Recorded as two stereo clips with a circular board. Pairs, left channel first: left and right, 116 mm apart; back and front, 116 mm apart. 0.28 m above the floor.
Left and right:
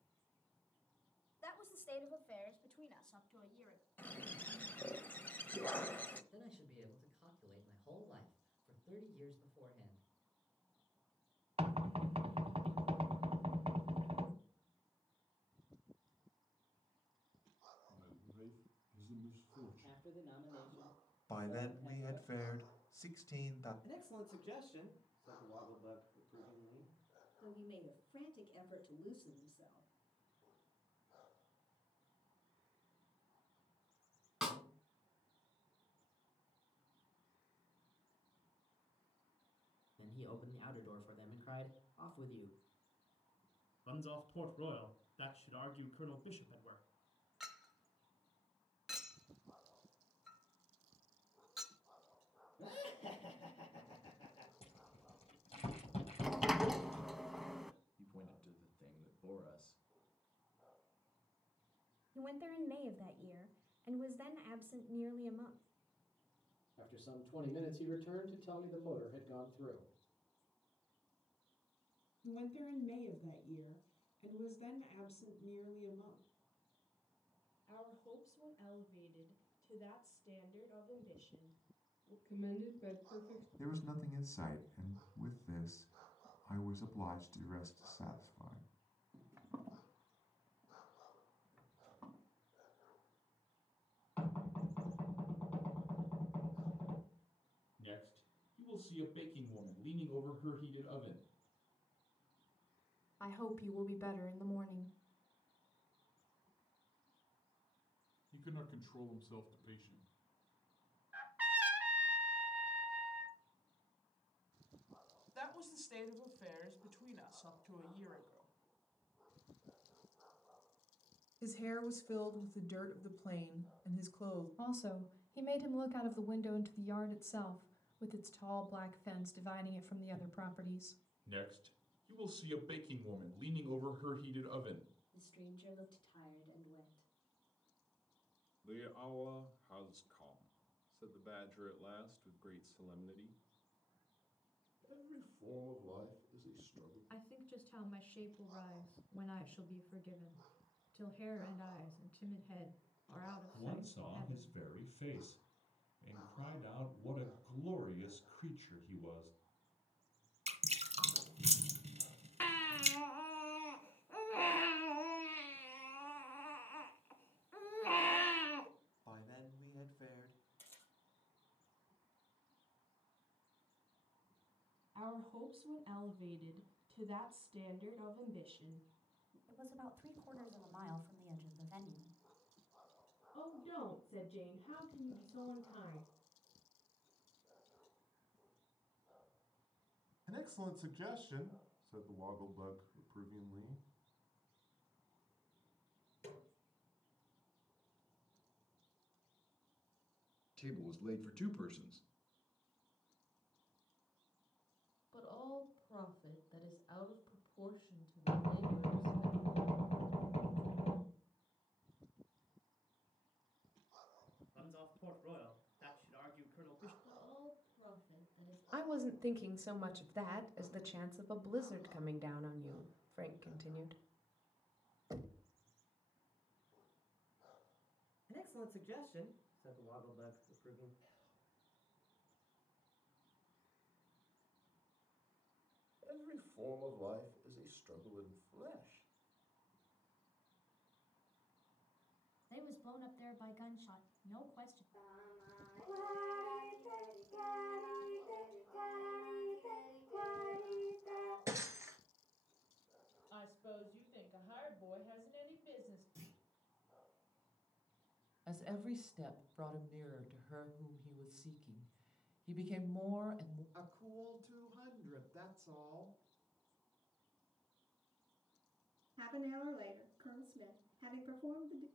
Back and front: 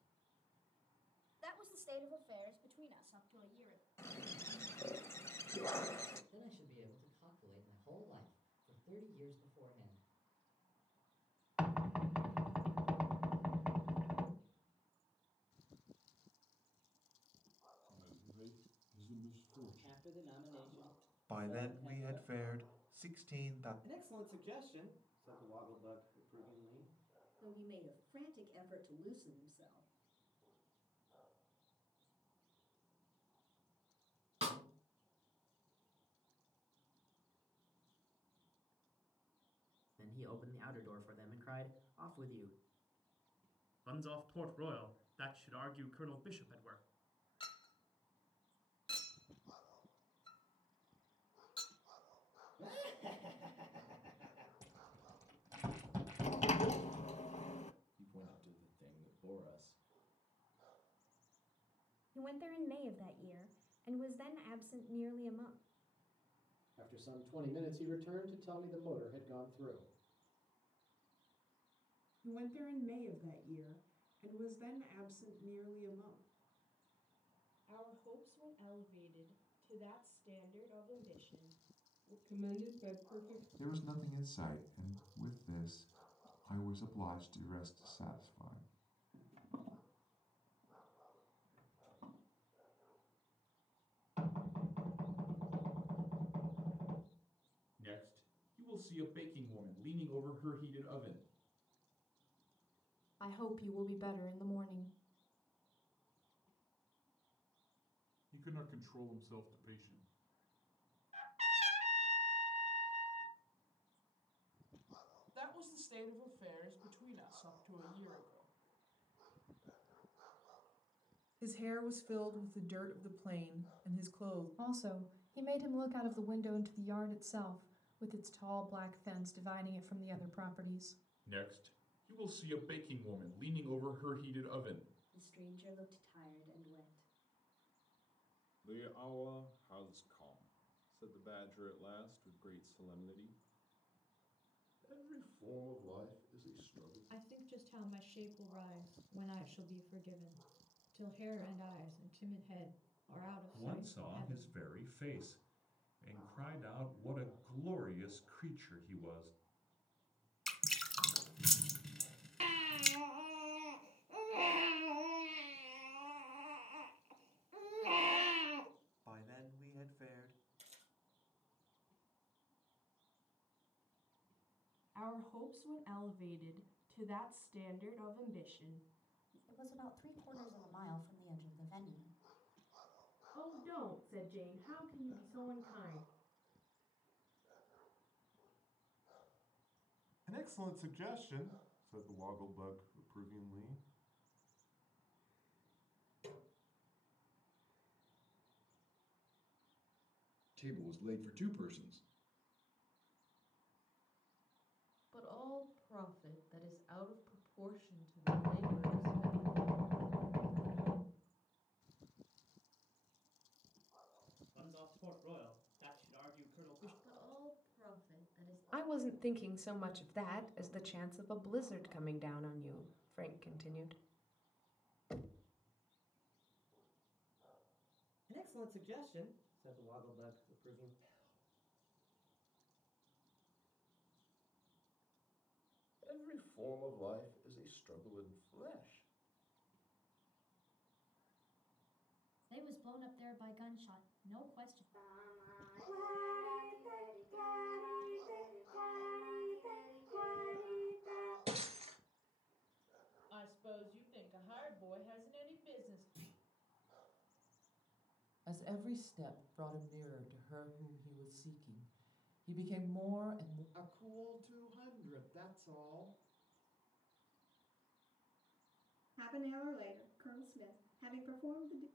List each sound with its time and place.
1.4 s a woman speaking: 90° left, 0.9 m; by 3.8 s straight ahead, 2.5 m
4.0 s a bird: 145° left, 0.9 m
6.3 s a man speaking: 5° right, 4.5 m
11.6 s knocking: 80° right, 1.1 m
17.9 s a man speaking: 20° right, 2 m
19.8 s a man speaking: 35° left, 7 m
21.3 s a man speaking: 60° left, 1.3 m
23.8 s a man speaking: 40° left, 4.5 m
27.4 s a woman speaking: 50° left, 3.5 m
34.4 s a snare drum: 5° right, 3 m
40.0 s a man speaking: 60° left, 2.5 m
43.9 s a man speaking: 80° left, 2.5 m
47.4 s a clink: 175° right, 1.0 m
52.6 s laughter: 40° left, 5.5 m
54.6 s a rattle: 60° left, 6.5 m
56.2 s a sliding door: straight behind, 0.5 m
58.0 s a man speaking: 10° left, 2 m
62.1 s a woman speaking: 50° right, 1.0 m
66.8 s a man speaking: 45° left, 6.5 m
72.2 s a woman speaking: 65° left, 4.5 m
77.7 s a woman speaking: 30° left, 5 m
82.2 s a woman speaking: 25° left, 5 m
83.6 s a man speaking: 145° left, 1.4 m
89.1 s footsteps: 30° right, 1.5 m; by 92.2 s straight ahead, 3 m
94.2 s knocking: 15° left, 5.5 m
97.8 s a man speaking: 70° left, 4 m
103.2 s a woman speaking: 150° left, 1.4 m
108.3 s a man speaking: 50° left, 1.9 m
111.1 s a trumpet: 15° right, 2 m
115.3 s a woman speaking: straight ahead, 2.0 m
121.4 s a woman speaking: 55° left, 1.1 m
124.6 s a woman speaking: 40° left, 1.5 m
131.3 s a man speaking: 45° right, 2.5 m
135.1 s a woman speaking: 45° left, 4 m
138.6 s a man speaking: 170° left, 1.0 m
144.8 s a man speaking: 35° right, 2.5 m
147.1 s a woman speaking: 10° left, 2.5 m
153.5 s a man speaking: 70° left, 3 m
160.5 s dripping: 90° right, 1.2 m
162.4 s a baby crying: 20° left, 1.3 m
169.1 s a man speaking: 60° left, 1.9 m
170.6 s a camera shutter: 20° left, 3 m
174.9 s a woman speaking: 75° right, 1.8 m
179.5 s a woman speaking: 150° right, 1.8 m
183.3 s a woman speaking: 70° left, 3.5 m
190.3 s a man speaking: 65° right, 2.5 m
196.2 s a snare drum: 20° left, 6 m
200.6 s a man speaking: 5° left, 2.5 m
205.1 s a woman speaking: 100° left, 1.5 m
208.3 s knocking: 70° left, 3 m
214.6 s a man speaking: 20° left, 5 m
217.0 s a woman speaking: 70° left, 4 m
218.7 s a woman speaking: 85° right, 1.1 m
225.1 s knocking: 100° right, 0.8 m
228.3 s a man speaking: 20° left, 4.5 m
231.0 s whispering: 40° left, 6 m
236.0 s a man speaking: 125° right, 1.6 m
242.5 s a woman speaking: 25° left, 2.5 m
244.9 s singing: 30° left, 7 m
251.5 s breaking glass: 25° right, 1.4 m
253.3 s a woman speaking: 25° left, 7 m
256.1 s a clunk: 30° right, 3.5 m
258.5 s a woman speaking: 10° right, 1.7 m
263.7 s a woman speaking: 30° right, 3.5 m
269.2 s a woman speaking: 45° right, 4 m